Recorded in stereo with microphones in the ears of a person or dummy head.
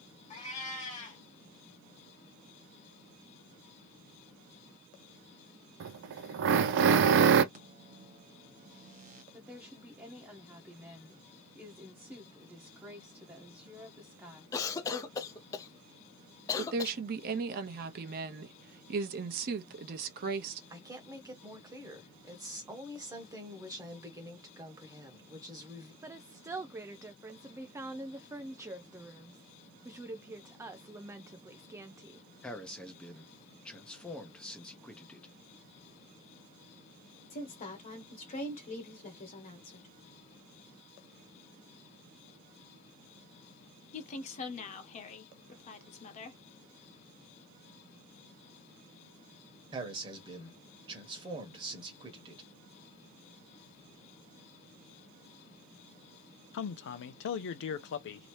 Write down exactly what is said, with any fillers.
That there should be any unhappy men is in sooth a disgrace to the azure of the sky. That there should be any unhappy men is in sooth a disgrace. I can't make it more clear. It's only something which I am beginning to comprehend, which is re- But a still greater difference would be found in the furniture of the rooms, which would appear to us lamentably scanty. Paris has been transformed since he quitted it. Since that, I am constrained to leave his letters unanswered. You think so now, Harry, replied his mother. Paris has been transformed since he quitted it. Come, Tommy, tell your dear Cluppy.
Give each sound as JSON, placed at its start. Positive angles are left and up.
{"t": 0.3, "sound": "a cat meowing", "side_deg": 35, "distance_m": 1.8}
{"t": 5.8, "sound": "a drill", "side_deg": -65, "distance_m": 0.5}
{"t": 7.5, "sound": "a microwave", "side_deg": -40, "distance_m": 1.8}
{"t": 9.3, "sound": "a woman speaking", "side_deg": -15, "distance_m": 1.0}
{"t": 14.5, "sound": "a cough", "side_deg": 20, "distance_m": 0.6}
{"t": 16.6, "sound": "a woman speaking", "side_deg": -50, "distance_m": 0.8}
{"t": 20.7, "sound": "a woman speaking", "side_deg": -25, "distance_m": 1.1}
{"t": 26.0, "sound": "a woman speaking", "side_deg": -20, "distance_m": 0.5}
{"t": 32.4, "sound": "a man speaking", "side_deg": 5, "distance_m": 0.7}
{"t": 37.3, "sound": "a woman speaking", "side_deg": 35, "distance_m": 1.4}
{"t": 43.9, "sound": "a woman speaking", "side_deg": 40, "distance_m": 1.1}
{"t": 49.7, "sound": "a man speaking", "side_deg": -25, "distance_m": 1.2}
{"t": 56.5, "sound": "a man speaking", "side_deg": 60, "distance_m": 0.6}